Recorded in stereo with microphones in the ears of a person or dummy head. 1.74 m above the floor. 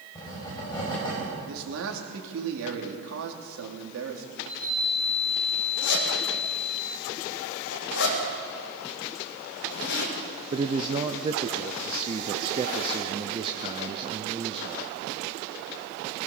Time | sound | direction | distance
0.1 | writing | 20° left (ahead or behind) | 6 m
1.5 | a man speaking | 75° right (ahead or behind) | 3 m
4.4 | a chime | 10° right (ahead or behind) | 10 m
5.8 | a zipper | 60° left (ahead or behind) | 2.5 m
10.5 | a man speaking | 25° right (ahead or behind) | 0.8 m